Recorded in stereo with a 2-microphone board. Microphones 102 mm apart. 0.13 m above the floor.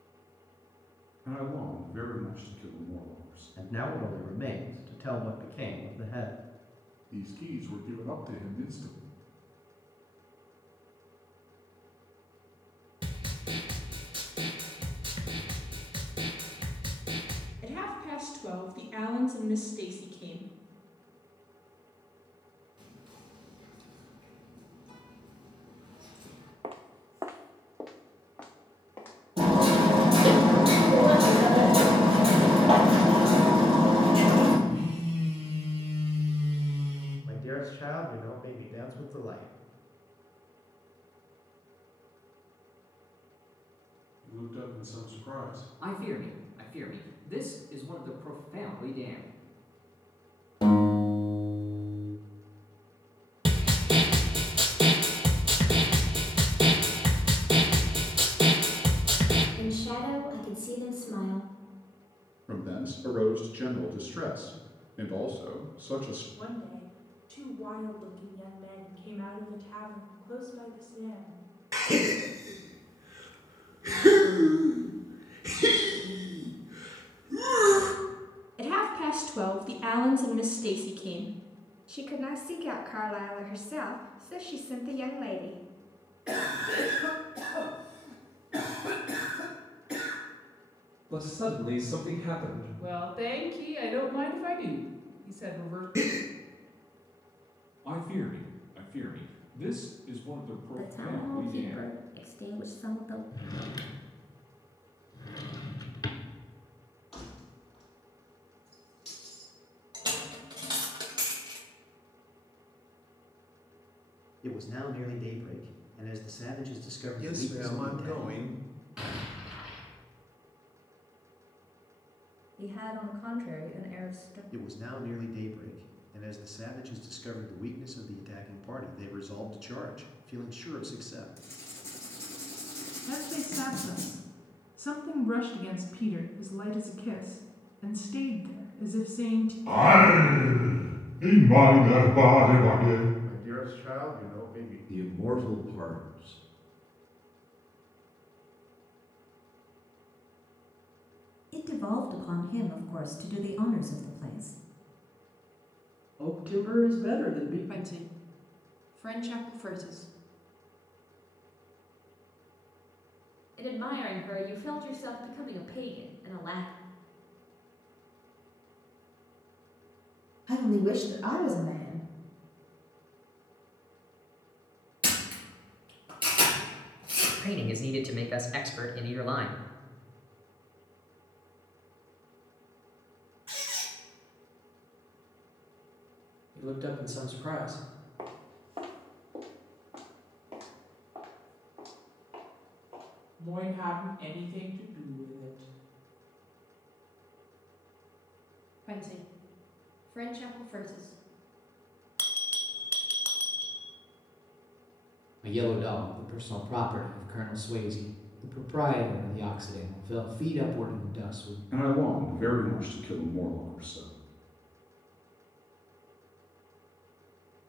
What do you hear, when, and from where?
1.2 s a man speaking: 20° right (ahead or behind), 1.6 m
3.6 s a man speaking: 20° left (ahead or behind), 1.2 m
7.1 s a man speaking: 35° right (ahead or behind), 1.4 m
13.0 s a snare drum: 60° right (ahead or behind), 0.6 m
17.6 s a woman speaking: 10° right (ahead or behind), 1.9 m
22.8 s whispering: 50° right (ahead or behind), 2 m
26.6 s footsteps: 65° right (ahead or behind), 0.6 m; by 29.2 s 25° left (ahead or behind), 1.6 m
29.4 s hammering: 70° right (ahead or behind), 2.5 m
34.7 s a phone buzzing: 75° right (ahead or behind), 2 m
37.3 s a man speaking: 30° left (ahead or behind), 1.5 m
44.2 s a man speaking: 20° right (ahead or behind), 2 m
45.8 s a man speaking: 25° right (ahead or behind), 1.7 m
50.6 s a guitar: 45° left (ahead or behind), 1.8 m
53.5 s a snare drum: 65° right (ahead or behind), 0.7 m
59.6 s a woman speaking: 35° left (ahead or behind), 2.5 m
62.5 s a man speaking: 20° right (ahead or behind), 1.4 m
66.3 s a woman speaking: 10° left (ahead or behind), 2 m
71.7 s a gasp: 35° right (ahead or behind), 1.1 m
78.6 s a woman speaking: 15° right (ahead or behind), 1.3 m
81.9 s a woman speaking: 10° right (ahead or behind), 1.2 m
86.3 s a cough: 10° right (ahead or behind), 1.6 m
91.1 s a man speaking: 40° right (ahead or behind), 2 m
92.8 s a woman speaking: 35° right (ahead or behind), 1.6 m
96.0 s a gasp: 30° right (ahead or behind), 1.1 m
97.8 s a man speaking: 5° right (ahead or behind), 2.5 m
100.8 s a woman speaking: 25° left (ahead or behind), 1.3 m
103.3 s a drawer: 40° left (ahead or behind), 0.8 m
107.1 s keys jangling: 5° left (ahead or behind), 2.5 m
109.9 s a dropped coin: 45° right (ahead or behind), 1.6 m
114.4 s a man speaking: 10° left (ahead or behind), 1.4 m
117.2 s a man speaking: 15° right (ahead or behind), 1.1 m
119.0 s an explosion: 5° right (ahead or behind), 1.8 m
122.6 s a woman speaking: 25° right (ahead or behind), 1.4 m
124.5 s a man speaking: 5° right (ahead or behind), 1.1 m
131.4 s writing: 25° left (ahead or behind), 1.4 m
133.1 s a woman speaking: 15° left (ahead or behind), 1.5 m
139.7 s singing: 5° right (ahead or behind), 2.5 m
143.2 s a man speaking: 25° right (ahead or behind), 1.7 m
144.9 s a man speaking: 15° left (ahead or behind), 1.2 m
151.5 s a woman speaking: 25° left (ahead or behind), 1.2 m
156.2 s a woman speaking: 15° right (ahead or behind), 1.2 m
157.7 s a woman speaking: 5° right (ahead or behind), 1.1 m
163.6 s a woman speaking: 30° left (ahead or behind), 1.4 m
170.5 s a woman speaking: 40° right (ahead or behind), 2.0 m
175.0 s a camera shutter: 55° right (ahead or behind), 3 m
177.4 s a man speaking: 15° right (ahead or behind), 1.2 m
183.5 s a squeak: 70° right (ahead or behind), 2.5 m
186.6 s a man speaking: 40° right (ahead or behind), 2.0 m
188.2 s footsteps: 55° right (ahead or behind), 1.3 m; by 193.1 s 70° right (ahead or behind), 3 m
193.4 s a woman speaking: 45° right (ahead or behind), 1.4 m
198.9 s a woman speaking: 10° left (ahead or behind), 2 m
202.2 s a bell: 25° left (ahead or behind), 0.8 m
205.4 s a man speaking: 45° right (ahead or behind), 2 m
211.7 s a man speaking: 15° left (ahead or behind), 2 m